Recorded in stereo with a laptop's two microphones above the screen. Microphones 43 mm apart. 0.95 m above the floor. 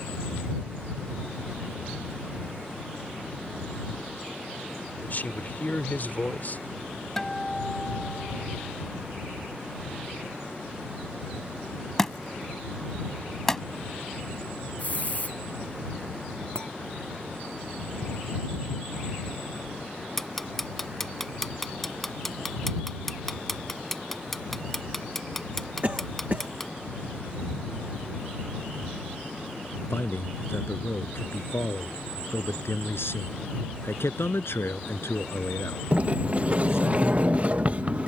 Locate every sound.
5.0 s a man speaking: 50° left (ahead or behind)
7.2 s a guitar: 10° left (ahead or behind)
12.0 s a thud: 10° left (ahead or behind)
14.8 s a hiss: 40° left (ahead or behind)
16.6 s a clink: 25° left (ahead or behind)
20.2 s ticking: 10° left (ahead or behind)
25.8 s a cough: 40° right (ahead or behind)
29.9 s a man speaking: 85° left
35.9 s a sliding door: 35° right (ahead or behind)